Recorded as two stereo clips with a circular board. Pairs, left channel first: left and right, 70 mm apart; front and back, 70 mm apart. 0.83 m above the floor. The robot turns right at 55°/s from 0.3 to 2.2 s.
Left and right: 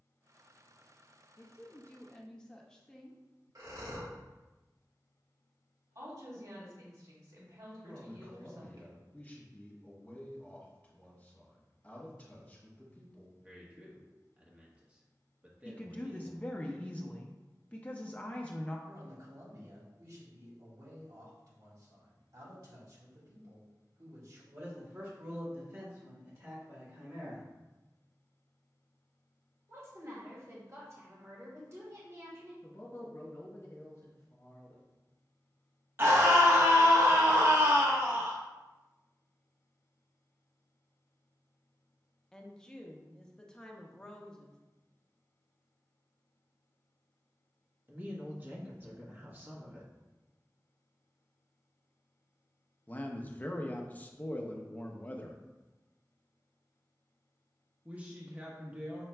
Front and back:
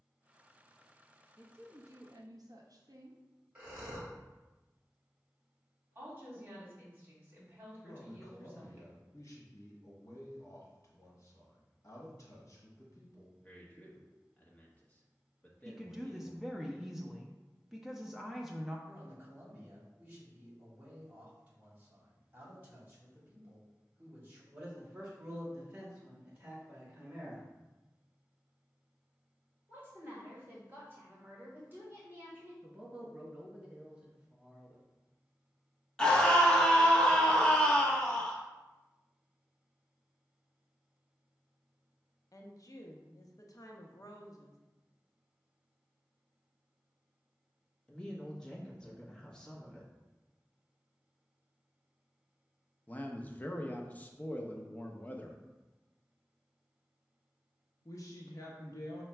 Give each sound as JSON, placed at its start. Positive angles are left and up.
{"t": 1.4, "sound": "a woman speaking", "azimuth_deg": 120, "distance_m": 0.8}
{"t": 3.5, "sound": "breathing", "azimuth_deg": -110, "distance_m": 1.5}
{"t": 6.0, "sound": "a woman speaking", "azimuth_deg": -120, "distance_m": 2.0}
{"t": 7.8, "sound": "a man speaking", "azimuth_deg": 25, "distance_m": 1.4}
{"t": 13.4, "sound": "a man speaking", "azimuth_deg": -40, "distance_m": 1.0}
{"t": 15.7, "sound": "a woman speaking", "azimuth_deg": 105, "distance_m": 0.5}
{"t": 18.9, "sound": "a man speaking", "azimuth_deg": -115, "distance_m": 2.0}
{"t": 24.5, "sound": "a man speaking", "azimuth_deg": -115, "distance_m": 1.5}
{"t": 29.7, "sound": "a woman speaking", "azimuth_deg": -125, "distance_m": 1.2}
{"t": 32.6, "sound": "a man speaking", "azimuth_deg": 110, "distance_m": 1.3}
{"t": 36.0, "sound": "a scream", "azimuth_deg": -70, "distance_m": 0.6}
{"t": 42.3, "sound": "a woman speaking", "azimuth_deg": 10, "distance_m": 0.7}
{"t": 47.9, "sound": "a woman speaking", "azimuth_deg": -70, "distance_m": 1.0}
{"t": 52.9, "sound": "a man speaking", "azimuth_deg": 45, "distance_m": 0.5}
{"t": 57.9, "sound": "a woman speaking", "azimuth_deg": -25, "distance_m": 0.7}